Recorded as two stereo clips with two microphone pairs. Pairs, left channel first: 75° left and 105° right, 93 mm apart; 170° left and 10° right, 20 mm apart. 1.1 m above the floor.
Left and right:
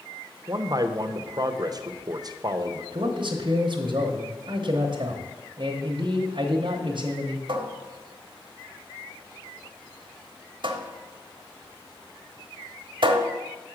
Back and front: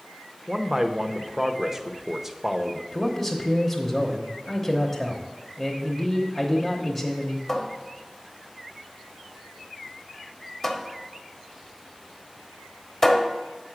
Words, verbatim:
One by one, the progress reports followed. To what this appearance was owing, I cannot tell, and indeed I did not examine the...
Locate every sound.
0.5 s a man speaking: 75° right, 0.6 m
2.9 s a man speaking: 105° right, 0.9 m
7.5 s a cupboard door: 120° right, 1.1 m